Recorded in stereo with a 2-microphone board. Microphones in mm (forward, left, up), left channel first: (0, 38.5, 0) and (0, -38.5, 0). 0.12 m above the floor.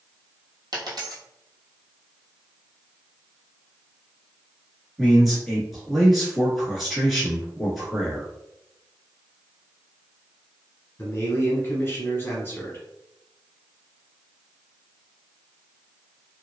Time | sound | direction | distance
0.7 | a dropped coin | 60° right (ahead or behind) | 1.1 m
5.0 | a man speaking | centre (ahead or behind) | 1.4 m
11.0 | a man speaking | 30° left (ahead or behind) | 1.3 m